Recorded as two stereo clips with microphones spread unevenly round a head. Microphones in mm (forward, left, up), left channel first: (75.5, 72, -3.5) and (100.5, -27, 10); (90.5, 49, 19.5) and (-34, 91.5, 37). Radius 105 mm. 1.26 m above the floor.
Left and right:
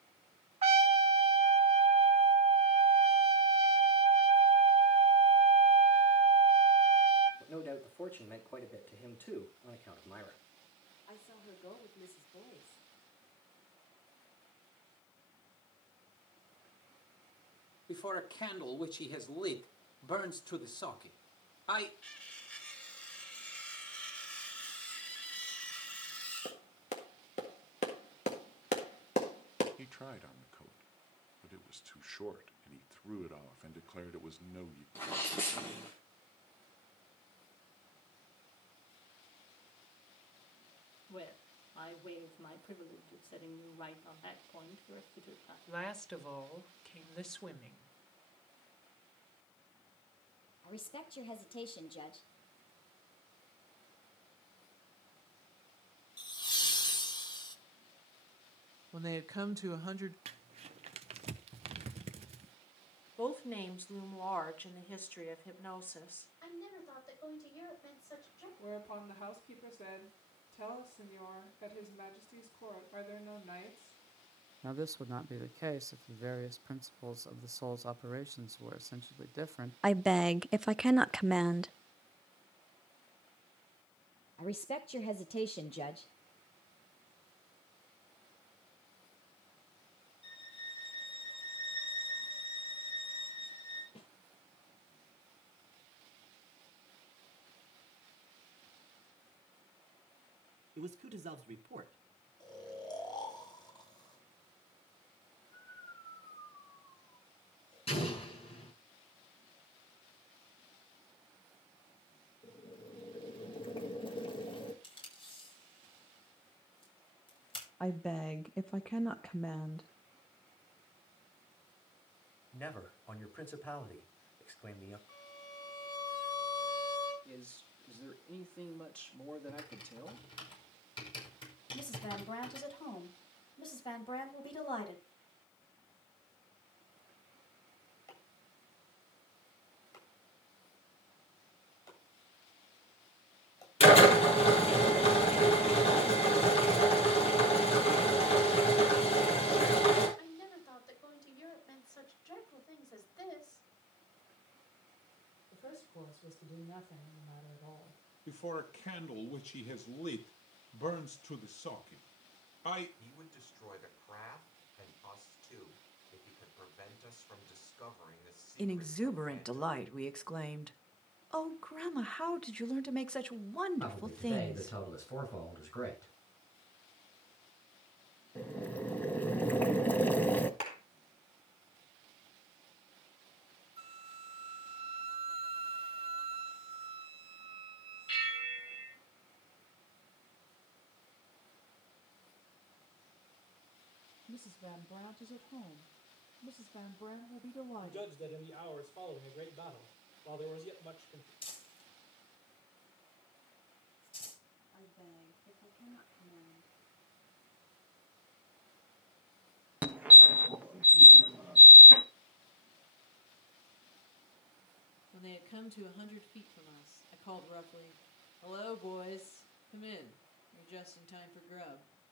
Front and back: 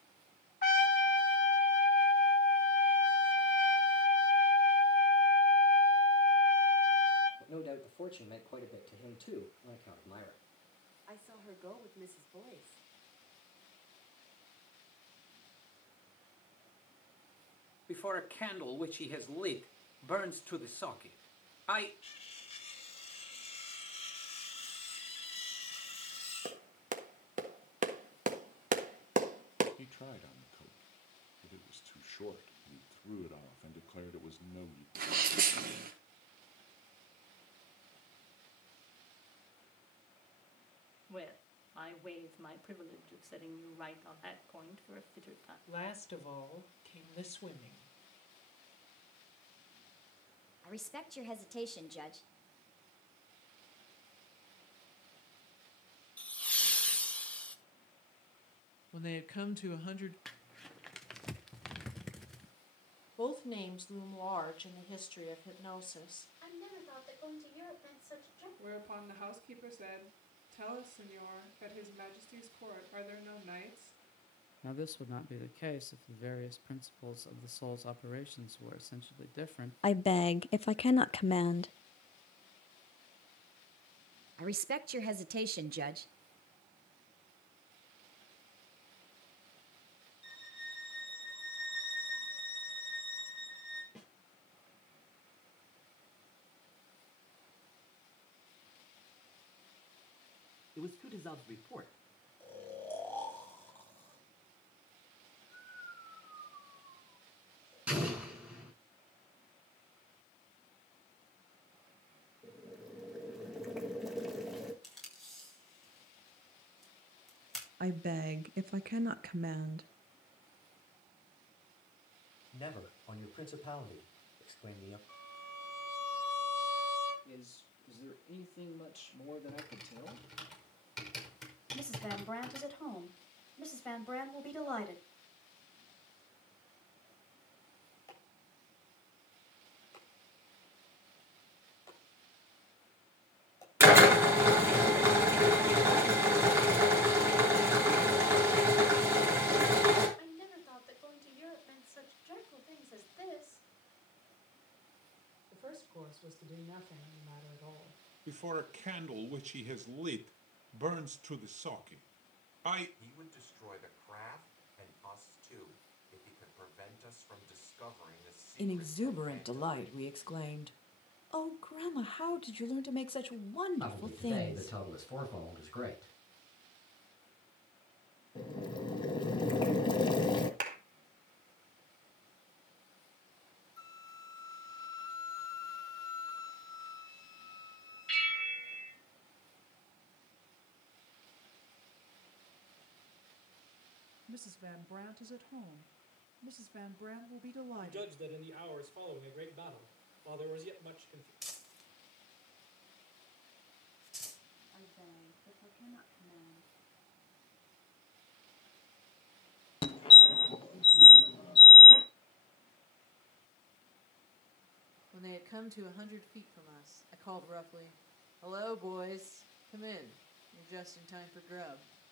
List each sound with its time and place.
0.6 s a trumpet: 65° right, 1.7 m
7.4 s a man speaking: 35° left, 2.5 m
11.1 s a woman speaking: 85° left, 3.5 m
17.9 s a man speaking: 60° left, 2.5 m
22.0 s cutlery clinking: 25° left, 2.5 m
26.4 s a clap: 140° left, 1.6 m
29.8 s a man speaking: 10° left, 1.6 m
35.0 s a sneeze: straight behind, 1.4 m
41.1 s a woman speaking: 70° left, 3 m
45.7 s a woman speaking: 20° left, 2 m
50.6 s a woman speaking: 70° left, 1.6 m
56.2 s laughter: 60° left, 2 m
58.9 s a woman speaking: 15° right, 1.0 m
60.2 s crumpling: 100° right, 0.5 m
63.2 s a woman speaking: 35° left, 2.5 m
66.4 s a woman speaking: 50° left, 7 m
68.6 s a woman speaking: 145° left, 3.5 m
74.6 s a man speaking: 15° right, 0.6 m
79.8 s a woman speaking: 10° left, 0.5 m
84.4 s a woman speaking: 165° left, 0.8 m
90.2 s a violin: 80° left, 8 m
94.0 s a snare drum: 70° left, 9.5 m
100.8 s a man speaking: 100° right, 1.0 m
102.4 s snoring: 60° left, 5.5 m
107.9 s an explosion: 80° left, 8.5 m
112.4 s boiling: 70° left, 2 m
114.8 s tape being pulled: 70° left, 7.5 m
117.8 s a woman speaking: 170° right, 0.8 m
122.5 s a man speaking: 30° left, 3 m
125.1 s a violin: 50° left, 6 m
127.2 s a man speaking: 20° left, 1.7 m
129.5 s typing on a keyboard: 70° left, 5.5 m
131.7 s a woman speaking: 65° left, 6 m
138.1 s chopping: 50° left, 7.5 m
143.8 s a drill: 90° left, 4 m
150.2 s a woman speaking: 55° left, 5.5 m
155.5 s a woman speaking: 100° left, 5 m
158.3 s a man speaking: 130° left, 1.4 m
163.0 s a man speaking: 55° left, 6 m
168.6 s a woman speaking: 25° left, 1.5 m
173.8 s a man speaking: 45° left, 7 m
178.3 s boiling: 30° left, 1.5 m
180.6 s a clap: 145° left, 2.0 m
183.8 s a flute: 70° right, 0.7 m
188.1 s a bell: 70° left, 8 m
194.3 s a woman speaking: 160° left, 1.5 m
197.8 s a man speaking: 150° left, 3.5 m
201.4 s crumpling: 75° left, 4 m
204.7 s a woman speaking: 65° left, 9 m
209.8 s a fire alarm: straight ahead, 1.2 m
215.1 s a woman speaking: 95° left, 2 m